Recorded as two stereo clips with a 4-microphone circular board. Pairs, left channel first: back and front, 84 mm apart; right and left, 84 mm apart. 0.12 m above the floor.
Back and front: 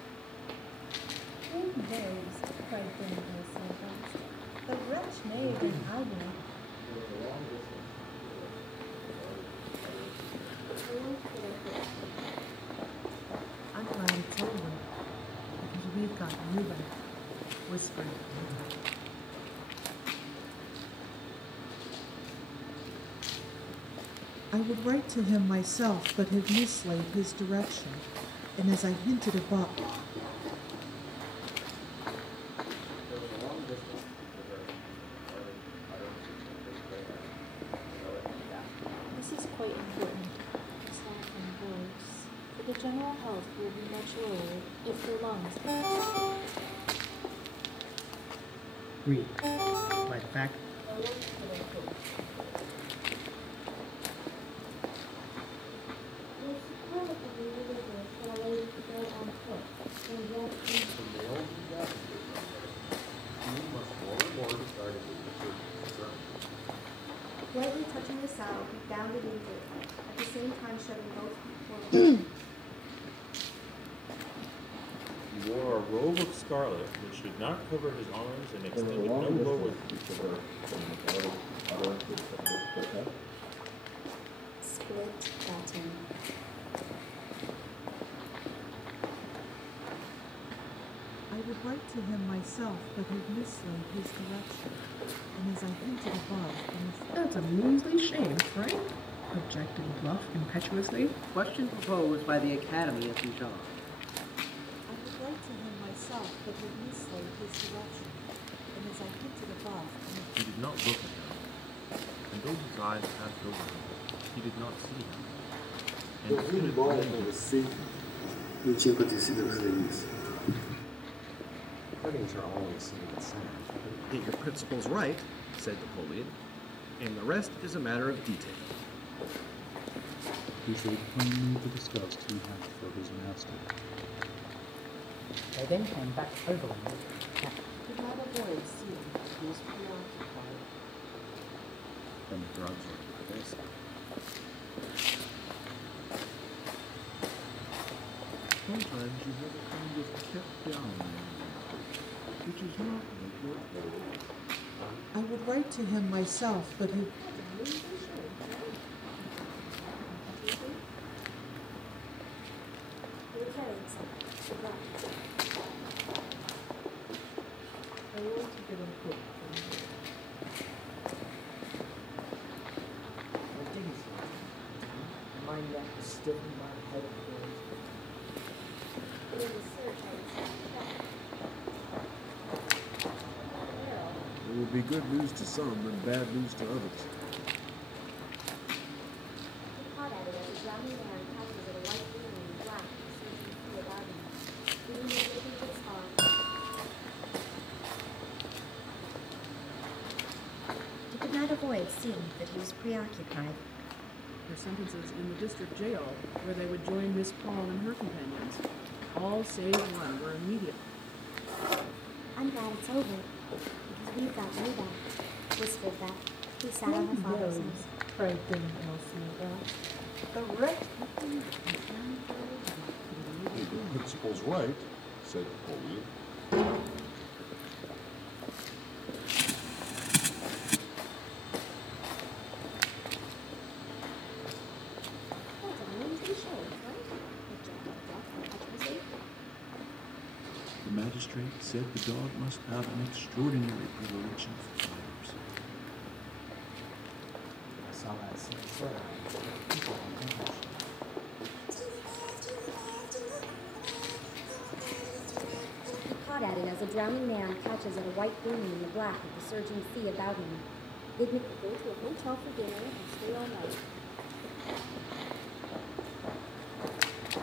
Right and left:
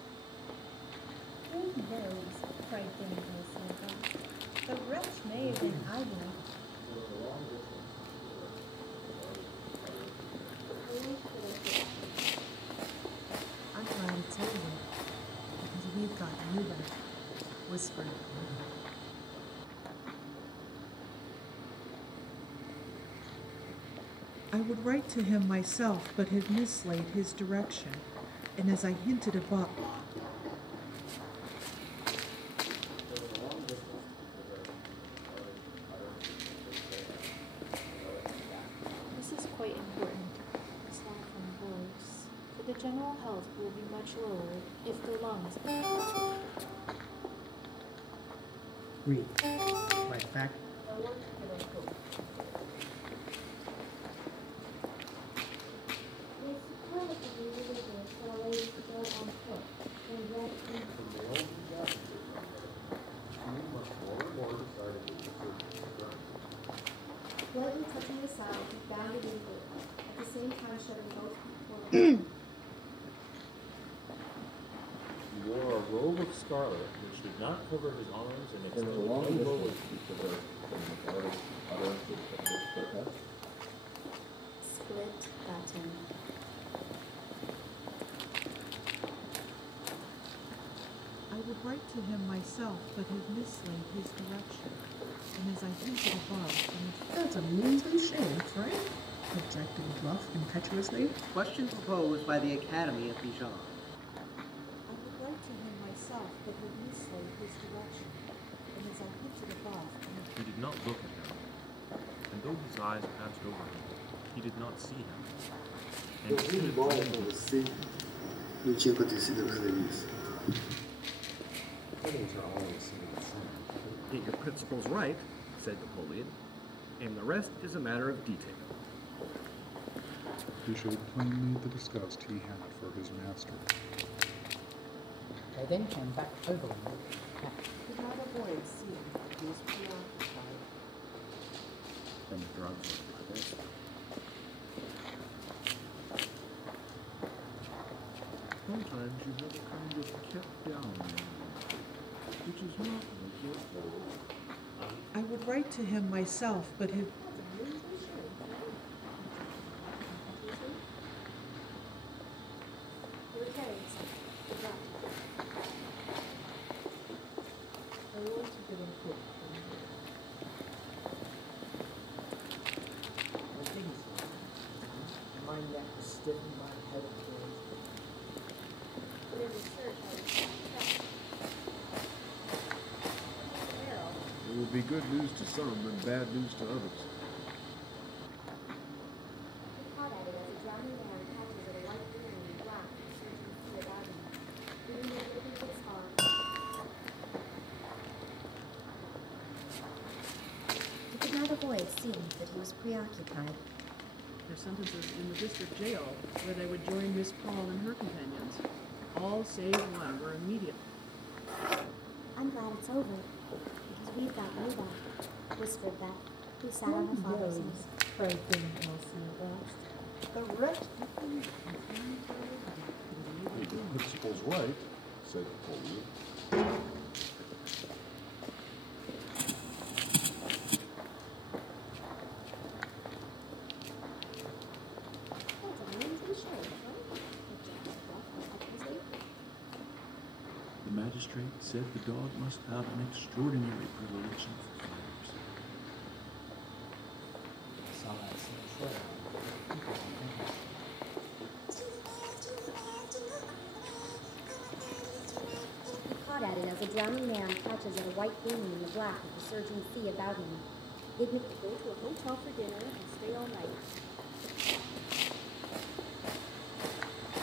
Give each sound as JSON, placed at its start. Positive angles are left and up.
{"t": 1.5, "sound": "a woman speaking", "azimuth_deg": 30, "distance_m": 3.5}
{"t": 5.3, "sound": "a man speaking", "azimuth_deg": -70, "distance_m": 5.5}
{"t": 6.9, "sound": "a man speaking", "azimuth_deg": -20, "distance_m": 7.0}
{"t": 10.8, "sound": "a woman speaking", "azimuth_deg": -75, "distance_m": 4.5}
{"t": 13.7, "sound": "a woman speaking", "azimuth_deg": 120, "distance_m": 1.6}
{"t": 18.3, "sound": "a phone buzzing", "azimuth_deg": 5, "distance_m": 9.0}
{"t": 24.5, "sound": "a woman speaking", "azimuth_deg": 15, "distance_m": 1.5}
{"t": 29.8, "sound": "a cough", "azimuth_deg": -20, "distance_m": 6.0}
{"t": 33.1, "sound": "a man speaking", "azimuth_deg": -75, "distance_m": 7.5}
{"t": 39.2, "sound": "a woman speaking", "azimuth_deg": 25, "distance_m": 3.0}
{"t": 45.7, "sound": "a ringtone", "azimuth_deg": 50, "distance_m": 2.0}
{"t": 49.0, "sound": "a man speaking", "azimuth_deg": -65, "distance_m": 2.0}
{"t": 50.9, "sound": "a woman speaking", "azimuth_deg": 15, "distance_m": 10.0}
{"t": 56.4, "sound": "a woman speaking", "azimuth_deg": -30, "distance_m": 10.0}
{"t": 61.0, "sound": "a man speaking", "azimuth_deg": -85, "distance_m": 6.0}
{"t": 67.5, "sound": "a woman speaking", "azimuth_deg": -80, "distance_m": 6.5}
{"t": 71.9, "sound": "throat clearing", "azimuth_deg": 175, "distance_m": 0.8}
{"t": 75.3, "sound": "a man speaking", "azimuth_deg": -90, "distance_m": 3.0}
{"t": 78.7, "sound": "a man speaking", "azimuth_deg": 0, "distance_m": 3.5}
{"t": 82.5, "sound": "a clink", "azimuth_deg": 175, "distance_m": 0.7}
{"t": 84.6, "sound": "a woman speaking", "azimuth_deg": 15, "distance_m": 5.5}
{"t": 91.3, "sound": "a woman speaking", "azimuth_deg": -165, "distance_m": 1.1}
{"t": 97.2, "sound": "a woman speaking", "azimuth_deg": 115, "distance_m": 1.6}
{"t": 101.3, "sound": "a man speaking", "azimuth_deg": 160, "distance_m": 1.6}
{"t": 104.9, "sound": "a woman speaking", "azimuth_deg": -65, "distance_m": 3.0}
{"t": 110.4, "sound": "a man speaking", "azimuth_deg": -15, "distance_m": 1.1}
{"t": 116.3, "sound": "a man speaking", "azimuth_deg": 155, "distance_m": 1.5}
{"t": 122.0, "sound": "a man speaking", "azimuth_deg": -90, "distance_m": 5.0}
{"t": 124.1, "sound": "a man speaking", "azimuth_deg": 75, "distance_m": 1.0}
{"t": 130.7, "sound": "a man speaking", "azimuth_deg": -170, "distance_m": 1.8}
{"t": 135.6, "sound": "a man speaking", "azimuth_deg": -65, "distance_m": 3.5}
{"t": 137.7, "sound": "a woman speaking", "azimuth_deg": -25, "distance_m": 5.5}
{"t": 142.3, "sound": "a man speaking", "azimuth_deg": 115, "distance_m": 1.1}
{"t": 148.7, "sound": "a man speaking", "azimuth_deg": 50, "distance_m": 1.2}
{"t": 153.7, "sound": "a man speaking", "azimuth_deg": 25, "distance_m": 9.0}
{"t": 155.1, "sound": "a woman speaking", "azimuth_deg": -15, "distance_m": 2.0}
{"t": 157.2, "sound": "a woman speaking", "azimuth_deg": -45, "distance_m": 4.0}
{"t": 163.3, "sound": "a woman speaking", "azimuth_deg": -10, "distance_m": 8.0}
{"t": 168.1, "sound": "a woman speaking", "azimuth_deg": -105, "distance_m": 2.5}
{"t": 173.5, "sound": "a man speaking", "azimuth_deg": -40, "distance_m": 4.0}
{"t": 179.3, "sound": "a woman speaking", "azimuth_deg": -5, "distance_m": 9.5}
{"t": 184.4, "sound": "a man speaking", "azimuth_deg": 25, "distance_m": 1.3}
{"t": 189.8, "sound": "a woman speaking", "azimuth_deg": -60, "distance_m": 7.0}
{"t": 196.2, "sound": "a chime", "azimuth_deg": -5, "distance_m": 0.7}
{"t": 201.1, "sound": "a woman speaking", "azimuth_deg": 75, "distance_m": 1.6}
{"t": 204.5, "sound": "a woman speaking", "azimuth_deg": 25, "distance_m": 1.2}
{"t": 209.7, "sound": "scissors", "azimuth_deg": 15, "distance_m": 4.5}
{"t": 212.4, "sound": "a woman speaking", "azimuth_deg": -60, "distance_m": 2.5}
{"t": 216.8, "sound": "a woman speaking", "azimuth_deg": -75, "distance_m": 4.0}
{"t": 221.0, "sound": "a woman speaking", "azimuth_deg": -30, "distance_m": 1.5}
{"t": 223.5, "sound": "a man speaking", "azimuth_deg": -85, "distance_m": 3.0}
{"t": 226.5, "sound": "dishes clattering", "azimuth_deg": -10, "distance_m": 5.0}
{"t": 229.3, "sound": "a bird", "azimuth_deg": 85, "distance_m": 1.2}
{"t": 235.6, "sound": "a woman speaking", "azimuth_deg": -80, "distance_m": 5.5}
{"t": 240.8, "sound": "a man speaking", "azimuth_deg": 40, "distance_m": 1.7}
{"t": 247.8, "sound": "a man speaking", "azimuth_deg": -55, "distance_m": 6.5}
{"t": 251.7, "sound": "singing", "azimuth_deg": 10, "distance_m": 5.0}
{"t": 256.1, "sound": "a woman speaking", "azimuth_deg": -135, "distance_m": 3.0}
{"t": 261.5, "sound": "a woman speaking", "azimuth_deg": 35, "distance_m": 2.5}